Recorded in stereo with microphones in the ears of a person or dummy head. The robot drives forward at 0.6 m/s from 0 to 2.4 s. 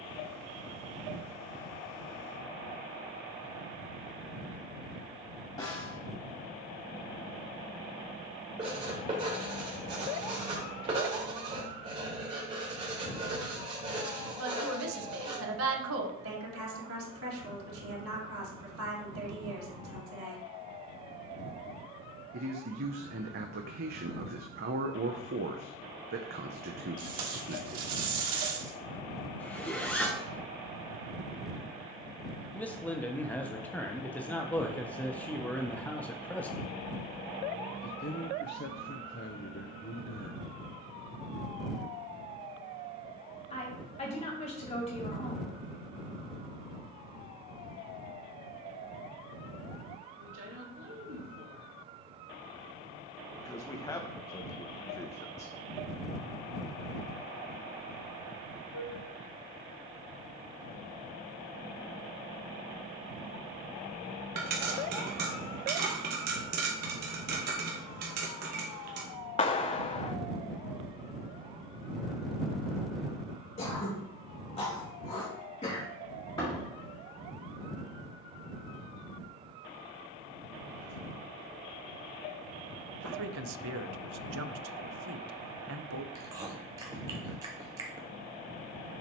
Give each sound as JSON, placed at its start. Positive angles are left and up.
{"t": 5.6, "sound": "a snare drum", "side_deg": 20, "distance_m": 2.0}
{"t": 8.6, "sound": "writing", "side_deg": -25, "distance_m": 2.5}
{"t": 14.4, "sound": "a woman speaking", "side_deg": -90, "distance_m": 1.3}
{"t": 16.2, "sound": "a woman speaking", "side_deg": -70, "distance_m": 2.5}
{"t": 22.3, "sound": "a man speaking", "side_deg": -50, "distance_m": 0.6}
{"t": 27.0, "sound": "tape being pulled", "side_deg": -30, "distance_m": 1.3}
{"t": 29.4, "sound": "a zipper", "side_deg": 5, "distance_m": 1.1}
{"t": 32.5, "sound": "a man speaking", "side_deg": 5, "distance_m": 0.8}
{"t": 37.8, "sound": "a man speaking", "side_deg": 50, "distance_m": 0.6}
{"t": 43.5, "sound": "a woman speaking", "side_deg": 25, "distance_m": 1.9}
{"t": 50.2, "sound": "a woman speaking", "side_deg": -65, "distance_m": 1.9}
{"t": 53.4, "sound": "a man speaking", "side_deg": 15, "distance_m": 0.9}
{"t": 58.7, "sound": "a flute", "side_deg": 80, "distance_m": 0.8}
{"t": 64.3, "sound": "a pop", "side_deg": -50, "distance_m": 1.3}
{"t": 69.4, "sound": "a clap", "side_deg": 25, "distance_m": 0.6}
{"t": 73.6, "sound": "throat clearing", "side_deg": 25, "distance_m": 2.5}
{"t": 76.4, "sound": "a door slam", "side_deg": 20, "distance_m": 2.5}
{"t": 83.0, "sound": "a man speaking", "side_deg": -75, "distance_m": 0.6}
{"t": 86.2, "sound": "chewing", "side_deg": -20, "distance_m": 1.1}